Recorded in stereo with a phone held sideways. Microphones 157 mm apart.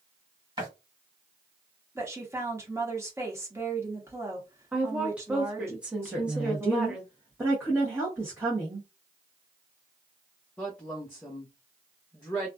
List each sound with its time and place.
0.6 s a running tap: 30° right (ahead or behind), 1.8 m
1.9 s a woman speaking: 15° right (ahead or behind), 1.0 m
4.7 s a woman speaking: 5° right (ahead or behind), 1.0 m
6.0 s a woman speaking: 15° right (ahead or behind), 0.9 m
10.6 s a woman speaking: 10° left (ahead or behind), 0.7 m